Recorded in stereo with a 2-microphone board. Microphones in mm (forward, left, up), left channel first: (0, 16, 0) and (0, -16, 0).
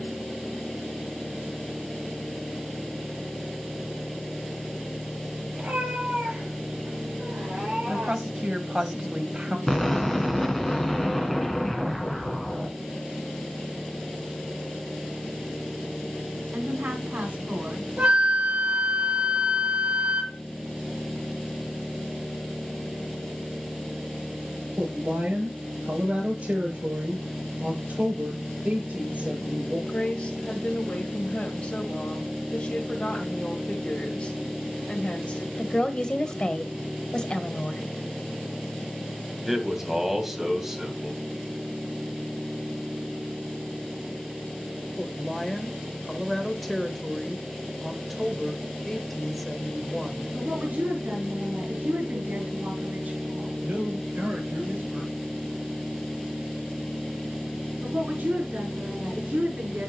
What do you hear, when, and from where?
5.6 s a cat meowing: 55° right (ahead or behind), 5 m
7.9 s a woman speaking: 30° right (ahead or behind), 1.6 m
9.7 s an explosion: 5° left (ahead or behind), 2.5 m
16.5 s a woman speaking: 60° right (ahead or behind), 3.5 m
18.0 s a flute: 50° right (ahead or behind), 1.1 m
24.8 s a woman speaking: 65° right (ahead or behind), 6.5 m
29.9 s a woman speaking: 45° left (ahead or behind), 1.8 m
35.6 s a woman speaking: 30° left (ahead or behind), 1.1 m
39.5 s a man speaking: 10° right (ahead or behind), 2.5 m
45.0 s a woman speaking: centre (ahead or behind), 1.4 m
50.3 s a woman speaking: 65° right (ahead or behind), 2.5 m
53.6 s a man speaking: 70° right (ahead or behind), 6 m
57.8 s a woman speaking: 65° right (ahead or behind), 4.5 m